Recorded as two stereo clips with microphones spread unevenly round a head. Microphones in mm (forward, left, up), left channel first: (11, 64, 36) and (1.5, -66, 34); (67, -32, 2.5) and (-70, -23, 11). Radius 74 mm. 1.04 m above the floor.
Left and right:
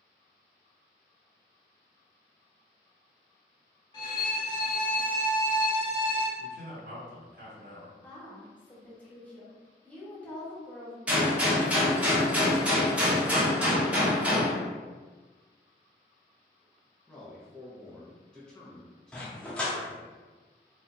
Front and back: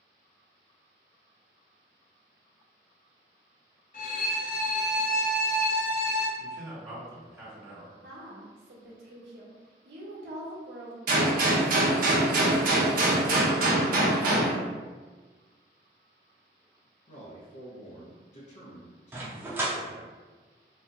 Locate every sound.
3.9 s a violin: 30° left, 1.1 m
6.4 s a man speaking: 105° right, 1.4 m
8.0 s a woman speaking: 165° left, 1.1 m
11.1 s a gunshot: 175° right, 1.0 m
17.1 s a man speaking: straight ahead, 0.9 m
19.1 s a dog barking: 150° left, 0.5 m